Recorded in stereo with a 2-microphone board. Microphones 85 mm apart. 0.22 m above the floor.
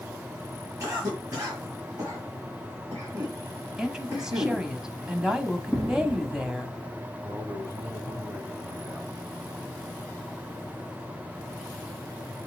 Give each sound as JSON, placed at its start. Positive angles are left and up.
{"t": 0.8, "sound": "a cough", "side_deg": -45, "distance_m": 5.5}
{"t": 3.8, "sound": "a woman speaking", "side_deg": -5, "distance_m": 1.1}
{"t": 5.7, "sound": "footsteps", "side_deg": -10, "distance_m": 4.0}
{"t": 7.2, "sound": "a man speaking", "side_deg": -35, "distance_m": 1.5}